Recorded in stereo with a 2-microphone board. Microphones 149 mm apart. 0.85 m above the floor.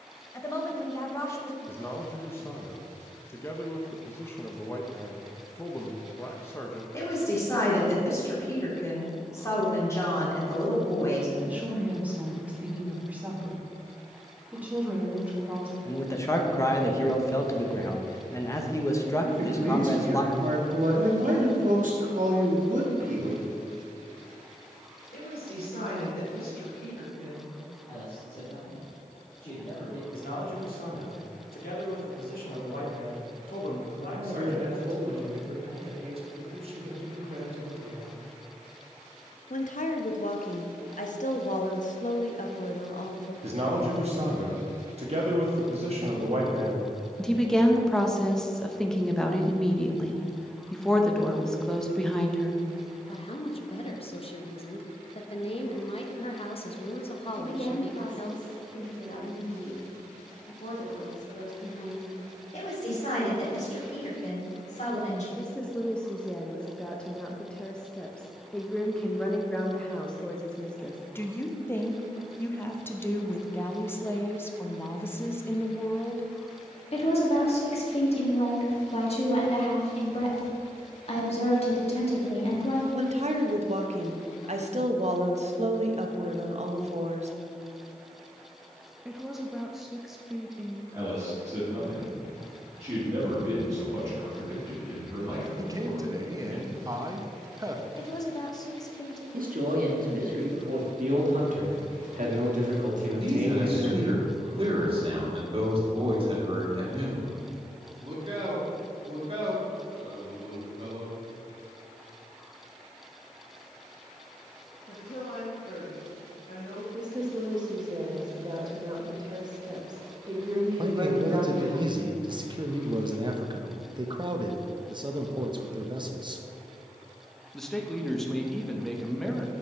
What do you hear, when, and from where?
0.3 s a woman speaking: 20° left (ahead or behind), 0.9 m
1.7 s a man speaking: 15° left (ahead or behind), 0.6 m
6.9 s a woman speaking: 20° left (ahead or behind), 1.9 m
11.4 s a woman speaking: 10° right (ahead or behind), 1.5 m
15.8 s a man speaking: 20° left (ahead or behind), 0.7 m
19.2 s a man speaking: 60° right (ahead or behind), 1.4 m
25.1 s a woman speaking: 80° left, 2.5 m
27.9 s a man speaking: 40° left (ahead or behind), 2 m
30.1 s a man speaking: 80° left, 1.9 m
34.0 s a man speaking: 40° right (ahead or behind), 1.5 m
39.5 s a woman speaking: 60° left (ahead or behind), 0.8 m
43.4 s a man speaking: 45° right (ahead or behind), 1.0 m
47.2 s a woman speaking: 5° left (ahead or behind), 0.7 m
53.1 s a woman speaking: 40° left (ahead or behind), 0.7 m
57.3 s a woman speaking: 60° left (ahead or behind), 1.6 m
62.5 s a woman speaking: 50° left (ahead or behind), 2 m
65.4 s a woman speaking: 5° left (ahead or behind), 0.6 m
71.2 s a woman speaking: 15° left (ahead or behind), 0.7 m
76.9 s a woman speaking: 45° left (ahead or behind), 1.6 m
82.9 s a woman speaking: 50° right (ahead or behind), 0.7 m
89.0 s a woman speaking: centre (ahead or behind), 0.5 m
90.9 s a man speaking: 20° right (ahead or behind), 2.5 m
95.6 s a man speaking: 25° right (ahead or behind), 0.7 m
98.0 s a woman speaking: 25° left (ahead or behind), 0.8 m
99.3 s a man speaking: 70° right (ahead or behind), 1.3 m
101.0 s a man speaking: 60° right (ahead or behind), 1.5 m
103.2 s a man speaking: 40° right (ahead or behind), 1.9 m
108.0 s a man speaking: 40° right (ahead or behind), 1.8 m
114.9 s a woman speaking: 50° left (ahead or behind), 1.3 m
116.9 s a woman speaking: 30° right (ahead or behind), 1.3 m
120.8 s a man speaking: 30° right (ahead or behind), 0.6 m
127.5 s a man speaking: 5° left (ahead or behind), 0.7 m